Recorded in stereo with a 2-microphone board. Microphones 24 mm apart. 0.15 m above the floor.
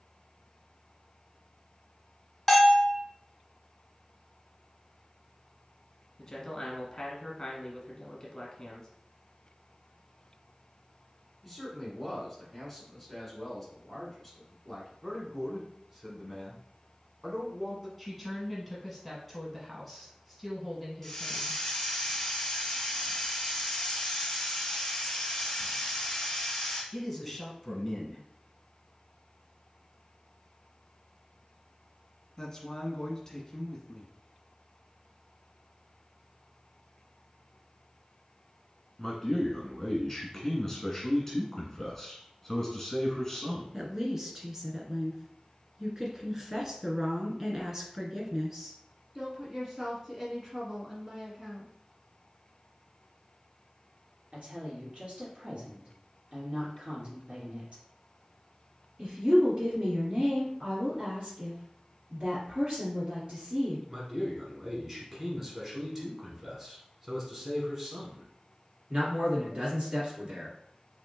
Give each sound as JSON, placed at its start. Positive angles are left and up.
{"t": 2.5, "sound": "a bell", "side_deg": 0, "distance_m": 1.4}
{"t": 6.2, "sound": "a man speaking", "side_deg": 25, "distance_m": 1.1}
{"t": 11.4, "sound": "a man speaking", "side_deg": 5, "distance_m": 1.5}
{"t": 15.0, "sound": "a man speaking", "side_deg": -15, "distance_m": 1.1}
{"t": 18.0, "sound": "a woman speaking", "side_deg": 0, "distance_m": 1.3}
{"t": 21.0, "sound": "a hiss", "side_deg": 20, "distance_m": 1.1}
{"t": 26.9, "sound": "a man speaking", "side_deg": 0, "distance_m": 1.1}
{"t": 32.4, "sound": "a man speaking", "side_deg": 25, "distance_m": 1.2}
{"t": 39.0, "sound": "a man speaking", "side_deg": 10, "distance_m": 1.5}
{"t": 43.7, "sound": "a woman speaking", "side_deg": -20, "distance_m": 1.6}
{"t": 49.1, "sound": "a woman speaking", "side_deg": -20, "distance_m": 1.6}
{"t": 54.3, "sound": "a woman speaking", "side_deg": -55, "distance_m": 2.5}
{"t": 59.0, "sound": "a woman speaking", "side_deg": -45, "distance_m": 2.0}
{"t": 63.9, "sound": "a man speaking", "side_deg": -20, "distance_m": 1.0}
{"t": 68.9, "sound": "a man speaking", "side_deg": -55, "distance_m": 2.0}